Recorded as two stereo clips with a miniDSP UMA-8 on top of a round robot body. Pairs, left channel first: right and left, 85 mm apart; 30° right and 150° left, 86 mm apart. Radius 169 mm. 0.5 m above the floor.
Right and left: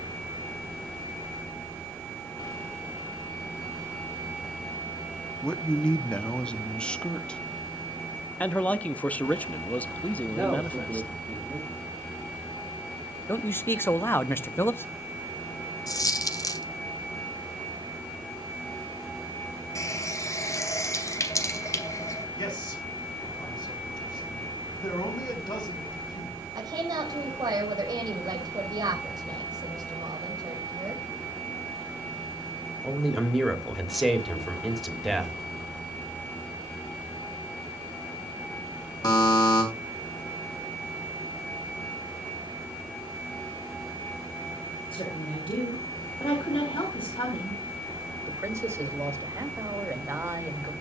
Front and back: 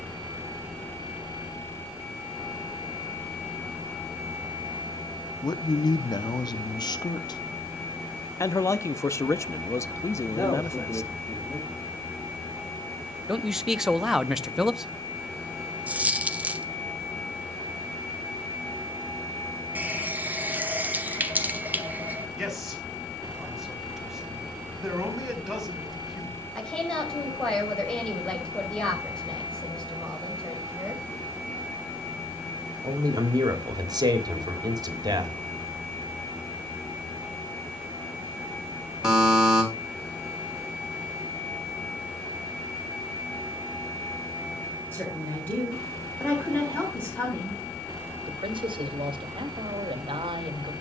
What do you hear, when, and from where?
5.4 s a man speaking: 15° right, 1.0 m
8.4 s a man speaking: 30° right, 0.9 m
10.3 s a man speaking: 15° left, 2 m
13.3 s a man speaking: 130° right, 0.8 m
15.9 s a dropped coin: 135° right, 1.0 m
19.8 s a running tap: 140° right, 1.2 m
22.4 s a man speaking: 125° right, 4 m
26.6 s a woman speaking: 50° left, 4.5 m
32.8 s a man speaking: straight behind, 2.5 m
39.0 s a buzzer: 130° right, 3.5 m
44.9 s a woman speaking: 100° right, 5 m
48.3 s a man speaking: 145° left, 2.5 m